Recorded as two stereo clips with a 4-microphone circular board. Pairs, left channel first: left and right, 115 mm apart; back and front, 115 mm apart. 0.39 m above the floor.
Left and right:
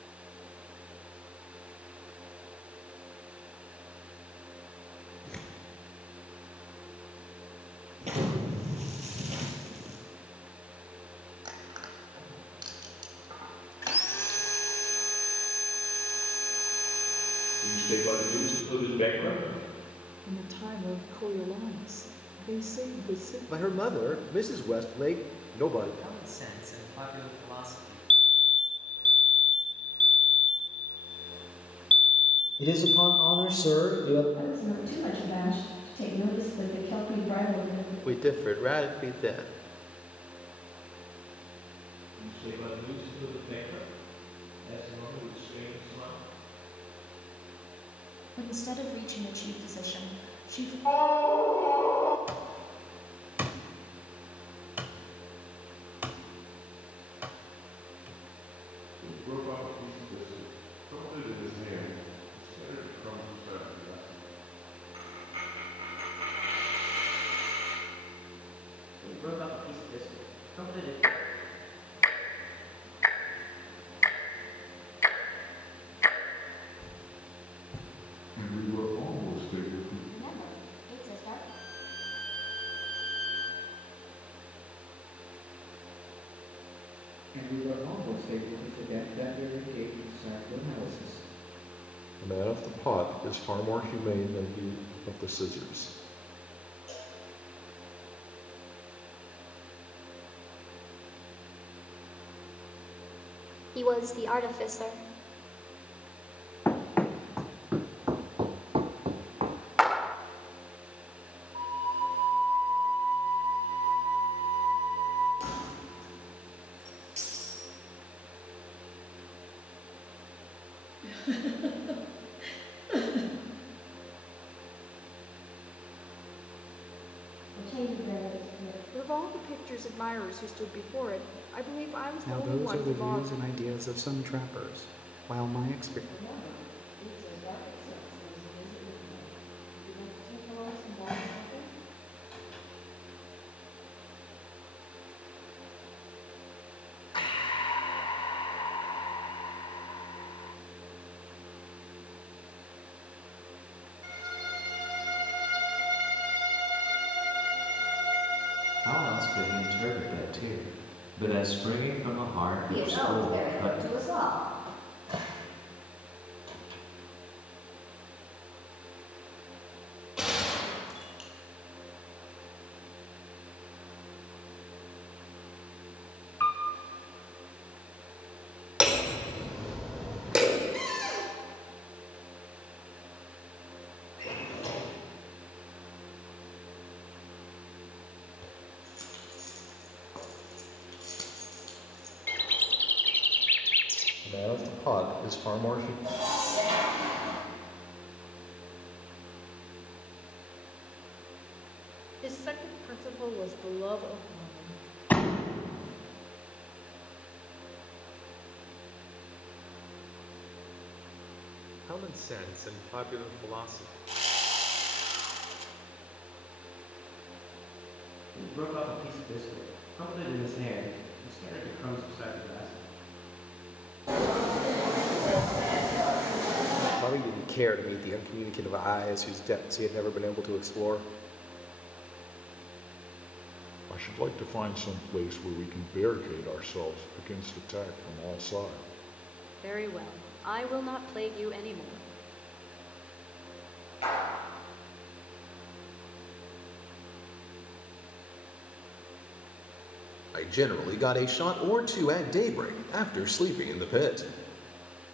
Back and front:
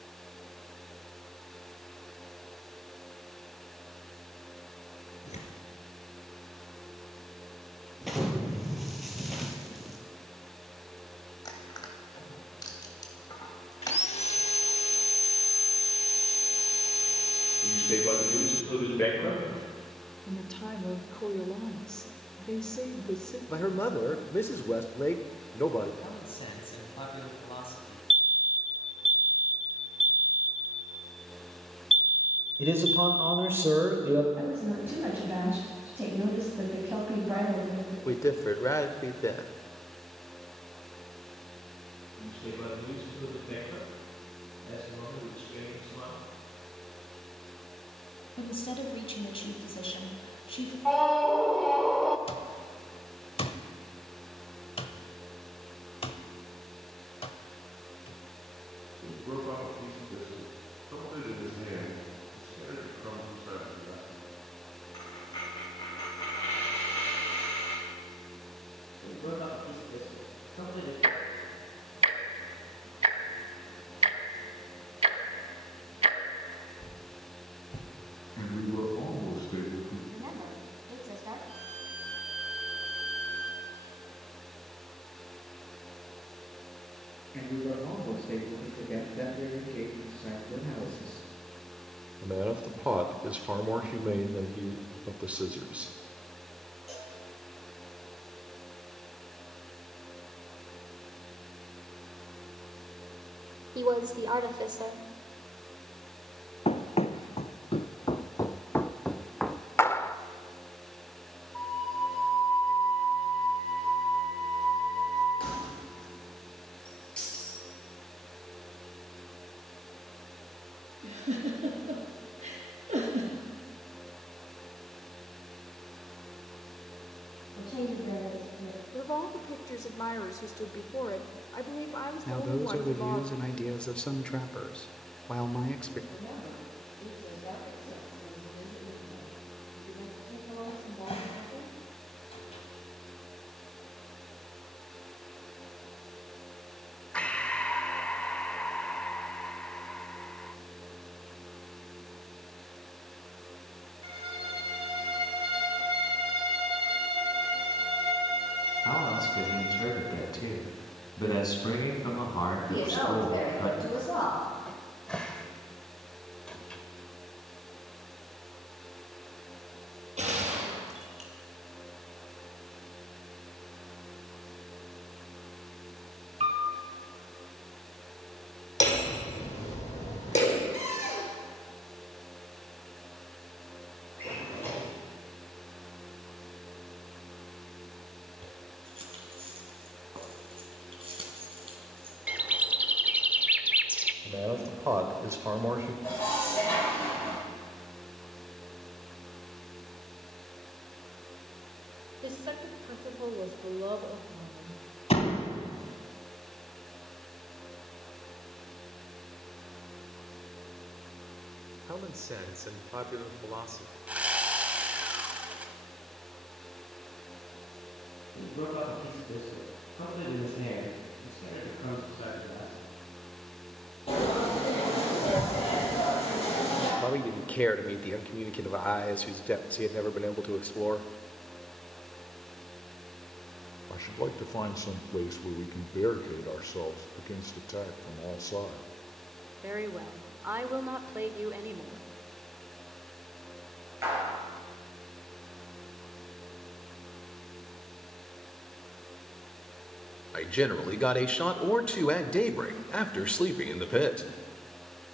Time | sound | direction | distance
5.2 | tearing paper | 175° left | 2.5 m
8.0 | an explosion | 90° right | 3.5 m
11.4 | crushing | 130° right | 2.5 m
13.8 | sawing | 160° left | 0.5 m
17.6 | a man speaking | 110° left | 8.5 m
20.3 | a woman speaking | 105° right | 1.1 m
23.5 | a man speaking | 155° left | 0.9 m
26.0 | a man speaking | 150° right | 3 m
28.1 | a fire alarm | 175° left | 4 m
32.6 | a man speaking | 60° left | 1.7 m
34.4 | a woman speaking | 70° left | 3 m
38.0 | a man speaking | 160° left | 1.0 m
42.2 | a man speaking | 105° right | 4 m
48.4 | a woman speaking | 150° left | 2 m
50.9 | a scream | 95° left | 1.1 m
52.3 | an alarm clock | 160° right | 0.9 m
59.0 | a man speaking | 70° right | 4 m
64.9 | a dropped coin | 125° right | 6.5 m
69.0 | a man speaking | 175° right | 4 m
71.0 | ticking | 25° left | 1.0 m
76.8 | a whoosh | 150° left | 1.7 m
78.4 | a man speaking | 125° left | 3.5 m
80.1 | a woman speaking | 55° left | 2.5 m
81.5 | a violin | 175° left | 6 m
87.3 | a man speaking | 100° right | 6.5 m
92.2 | a man speaking | 60° left | 1.2 m
96.9 | a cowbell | 90° left | 6.5 m
103.8 | a woman speaking | 5° left | 1.0 m
106.7 | running footsteps | 160° left | 1.0 m
109.8 | a clap | straight behind | 0.5 m
111.5 | a flute | 100° right | 4 m
115.4 | keys jangling | 100° right | 5 m
121.0 | a giggle | 5° right | 3.5 m
127.6 | a woman speaking | 130° left | 3.5 m
128.9 | a woman speaking | 160° left | 0.9 m
132.2 | a man speaking | 110° right | 0.9 m
136.1 | a woman speaking | 120° left | 9 m
140.7 | a cupboard door | 170° left | 2.5 m
147.1 | breathing | 105° left | 0.6 m
154.0 | a violin | 35° right | 3.5 m
158.8 | a man speaking | 125° right | 3 m
162.7 | a woman speaking | 130° right | 8 m
164.7 | a cupboard door | 100° right | 1.5 m
170.2 | a gunshot | 5° right | 3.5 m
176.4 | a piano | 25° left | 2 m
178.8 | hammering | 170° right | 5.5 m
180.7 | a cupboard door | 175° left | 3 m
184.2 | a drawer | 110° left | 7.5 m
188.4 | keys jangling | 35° left | 2.5 m
192.3 | a bird | 55° left | 0.6 m
194.2 | a man speaking | 55° left | 1.8 m
196.0 | dishes clattering | 110° right | 8.5 m
202.2 | a woman speaking | straight ahead | 1.4 m
205.1 | a door slam | 165° left | 2 m
211.9 | a man speaking | 30° right | 1.0 m
214.1 | sawing | 75° right | 1.2 m
218.3 | a man speaking | 175° left | 3.5 m
224.1 | frying | 145° right | 5.5 m
227.0 | a man speaking | 115° left | 0.8 m
233.9 | a man speaking | 160° left | 0.8 m
239.6 | a woman speaking | 10° right | 0.8 m
244.0 | a clap | 65° left | 5 m
250.3 | a man speaking | 105° left | 0.9 m